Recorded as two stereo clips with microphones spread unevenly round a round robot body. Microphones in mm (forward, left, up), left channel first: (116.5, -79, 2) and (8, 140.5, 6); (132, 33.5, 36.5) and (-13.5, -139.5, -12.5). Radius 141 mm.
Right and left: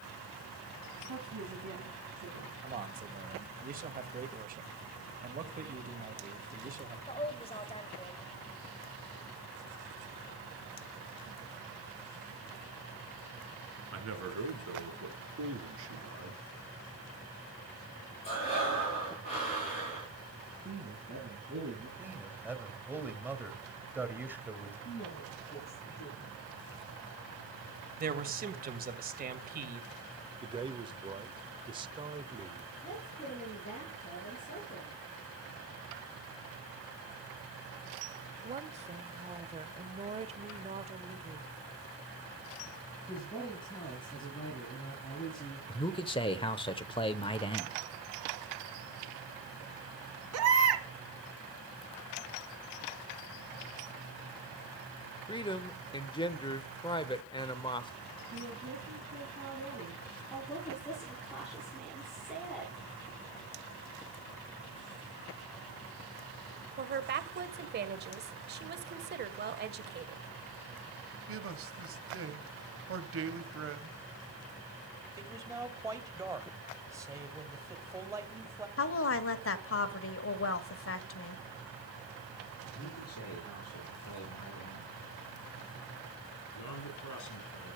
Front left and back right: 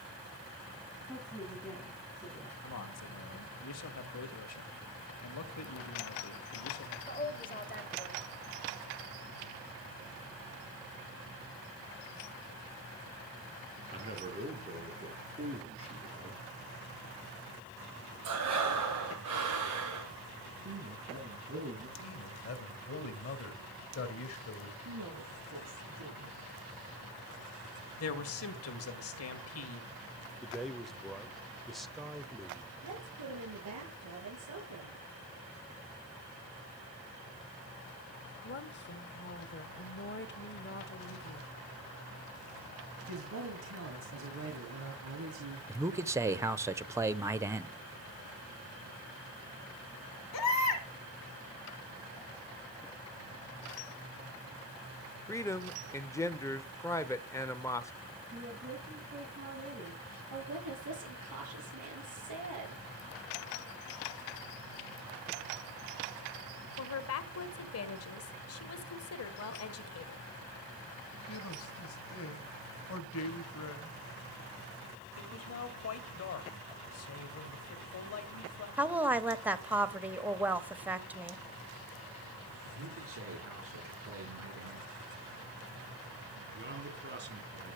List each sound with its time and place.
1.1 s a woman speaking: 145° left, 3 m
2.6 s a man speaking: 65° left, 2 m
7.1 s a woman speaking: 5° right, 1.8 m
13.9 s a man speaking: 165° left, 4 m
18.2 s breathing: 135° right, 9 m
20.6 s a man speaking: straight behind, 3.5 m
22.0 s a man speaking: 35° left, 2.5 m
24.9 s a woman speaking: 125° right, 9 m
28.0 s a man speaking: 70° left, 2 m
30.4 s a man speaking: 165° left, 0.8 m
32.8 s a woman speaking: 130° right, 7.5 m
38.4 s a woman speaking: 70° left, 1.3 m
43.1 s a man speaking: 135° right, 2.5 m
45.7 s a man speaking: 105° right, 0.9 m
50.3 s a baby crying: 90° left, 2.5 m
55.3 s a man speaking: 45° right, 0.8 m
58.3 s a woman speaking: 175° left, 2.5 m
60.3 s a woman speaking: 155° right, 8.5 m
66.8 s a woman speaking: 75° left, 1.5 m
71.3 s a man speaking: 90° left, 1.6 m
75.2 s a man speaking: 40° left, 2.5 m
78.8 s a woman speaking: 60° right, 1.3 m
82.7 s a man speaking: 110° right, 5.5 m
86.5 s a man speaking: 90° right, 4 m